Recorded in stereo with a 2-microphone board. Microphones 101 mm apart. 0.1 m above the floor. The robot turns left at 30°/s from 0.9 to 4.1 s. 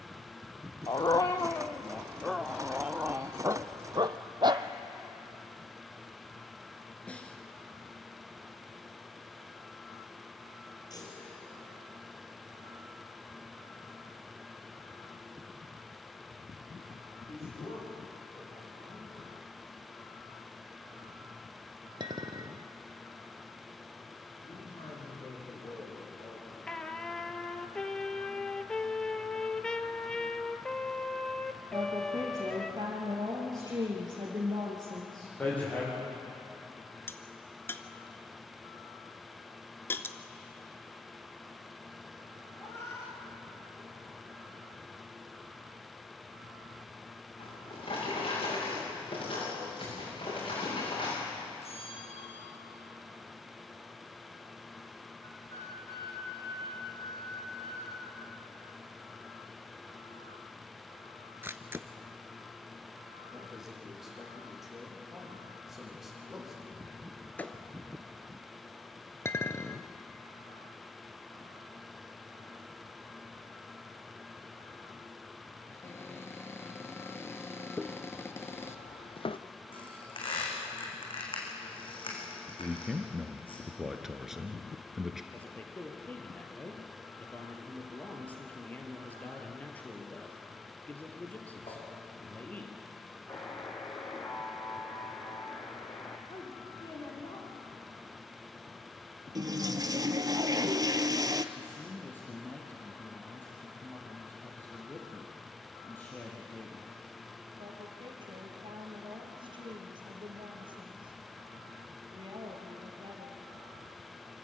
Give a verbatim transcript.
Bedtime. As if we expected the trail to come. Some explosive. We can't know, replied Tarzan. And the tr- but they could have taken that way. The farmer to whom it belongs thinks when the animal has died a natural death, gives it to the gypsies, and they eat it. It seems it's the nighthawk whom I asked to come up on this episode with me and share the fable. Doctor Pritchard found that all his dreams had been nonsense. Reality was better.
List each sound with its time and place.
0.9 s a dog barking: 45° left, 0.8 m; by 4.7 s 50° right, 0.8 m
7.1 s a snare drum: 10° left (ahead or behind), 1.4 m
10.9 s a chime: 40° left (ahead or behind), 2.5 m
17.3 s a man speaking: 75° left (ahead or behind), 9 m
22.0 s a clink: 50° right (ahead or behind), 1.0 m
24.4 s a man speaking: 55° left (ahead or behind), 8 m
26.7 s a trumpet: 10° left (ahead or behind), 0.6 m
31.7 s a woman speaking: 40° right (ahead or behind), 2.5 m
35.4 s hammering: 15° left (ahead or behind), 7 m
37.1 s a crack: 20° left (ahead or behind), 0.7 m
42.6 s a cat meowing: 30° left (ahead or behind), 4.5 m
47.4 s a drawer: 60° left (ahead or behind), 8 m
51.6 s a bell: 80° left, 6 m
55.2 s a flute: 30° left (ahead or behind), 9.5 m
61.4 s a camera shutter: 25° right (ahead or behind), 0.7 m
63.3 s a man speaking: centre (ahead or behind), 4.5 m
67.4 s a thud: 15° left (ahead or behind), 0.8 m
69.2 s a clink: 25° left (ahead or behind), 0.7 m
75.7 s a cupboard door: 25° left (ahead or behind), 1.0 m
77.8 s footsteps: 10° left (ahead or behind), 1.0 m; by 79.4 s 60° left (ahead or behind), 0.9 m
79.7 s a squeak: 60° left (ahead or behind), 4 m
82.6 s a man speaking: 5° right (ahead or behind), 1.1 m
85.3 s a man speaking: 15° left (ahead or behind), 2.5 m
91.7 s tapping: 75° left (ahead or behind), 5.5 m
93.3 s a buzzer: 30° left (ahead or behind), 1.6 m
96.3 s a woman speaking: 50° left (ahead or behind), 7 m
99.3 s a toilet flushing: 40° right (ahead or behind), 0.7 m
101.5 s a man speaking: 20° left (ahead or behind), 2.5 m
107.6 s a woman speaking: 50° right (ahead or behind), 3 m